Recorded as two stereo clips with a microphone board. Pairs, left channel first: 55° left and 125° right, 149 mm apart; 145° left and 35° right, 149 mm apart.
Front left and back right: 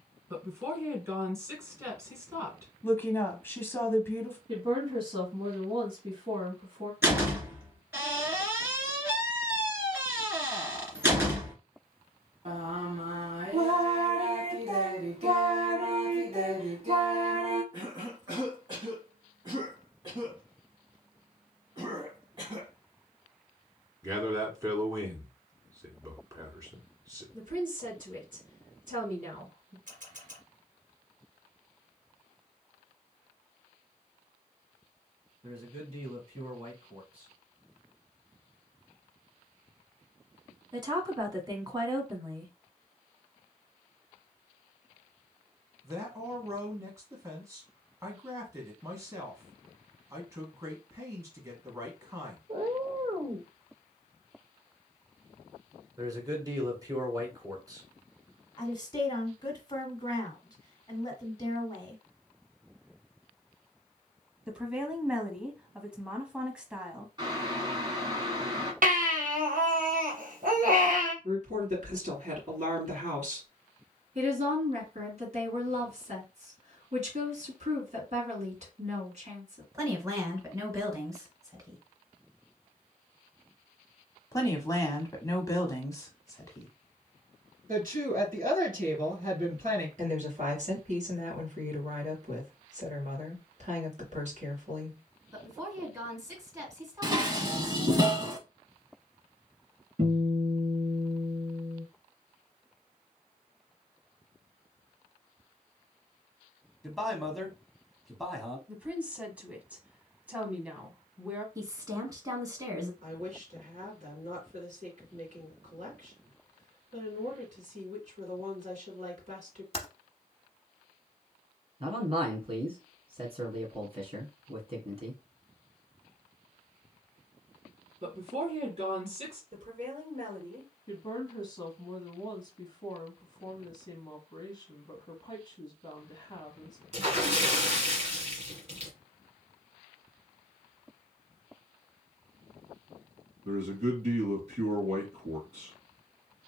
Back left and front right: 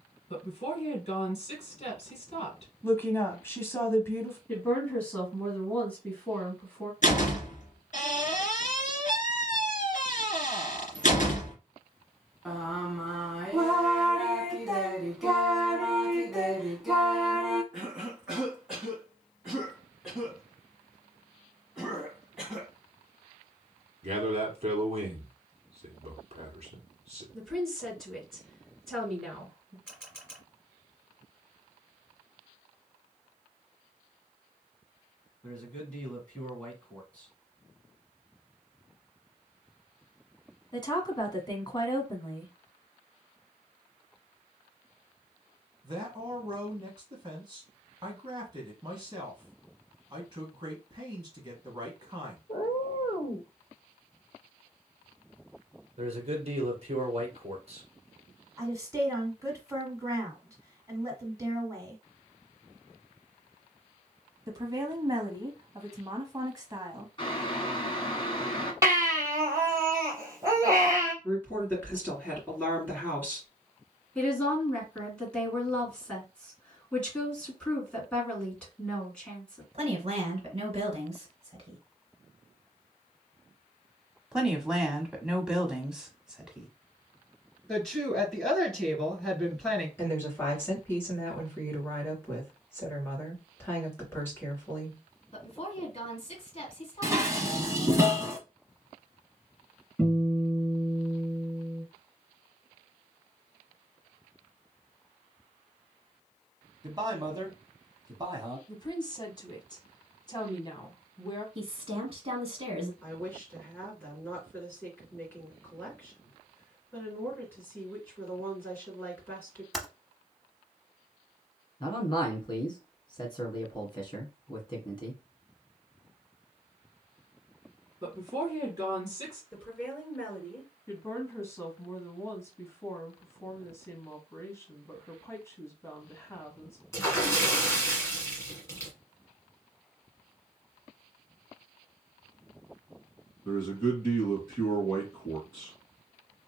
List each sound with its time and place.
0.3 s a woman speaking: 170° left, 1.7 m
2.8 s a woman speaking: 100° left, 1.0 m
4.5 s a woman speaking: 140° right, 1.3 m
7.0 s a door slam: 165° left, 2 m
12.4 s singing: 125° right, 1.1 m
17.7 s a cough: 115° right, 1.7 m
24.0 s a man speaking: 65° right, 1.7 m
27.3 s a woman speaking: 130° right, 2.5 m
29.9 s a camera shutter: 130° right, 2.5 m
35.4 s a man speaking: 135° right, 1.7 m
40.7 s a woman speaking: 170° right, 1.3 m
45.8 s a man speaking: 70° right, 1.6 m
52.5 s a cat meowing: 170° right, 2 m
56.0 s a man speaking: 65° right, 1.8 m
58.6 s a woman speaking: 20° left, 1.3 m
64.5 s a woman speaking: 50° right, 1.0 m
67.2 s boiling: 175° right, 1.2 m
68.8 s a baby crying: 105° right, 1.8 m
71.2 s a woman speaking: 140° right, 2.5 m
74.2 s a woman speaking: 135° right, 2.5 m
79.7 s a woman speaking: 65° right, 2 m
84.3 s a woman speaking: 45° left, 1.1 m
87.7 s a woman speaking: 130° right, 2.5 m
90.0 s a woman speaking: 145° right, 2.5 m
95.3 s a woman speaking: 175° left, 2.5 m
97.0 s dishes clattering: 85° right, 0.9 m
100.0 s a guitar: 120° right, 2.5 m
106.8 s a man speaking: 35° right, 1.1 m
108.7 s a woman speaking: 165° left, 1.1 m
111.5 s a woman speaking: 65° right, 1.4 m
113.0 s a woman speaking: 140° right, 2.5 m
119.7 s typing on a keyboard: 55° left, 0.7 m
121.8 s a man speaking: 165° right, 1.8 m
128.0 s a woman speaking: 95° right, 1.8 m
129.5 s a woman speaking: 135° right, 2.5 m
130.9 s a woman speaking: 90° left, 1.2 m
136.9 s a splash: 150° right, 1.6 m
143.4 s a man speaking: 145° right, 2 m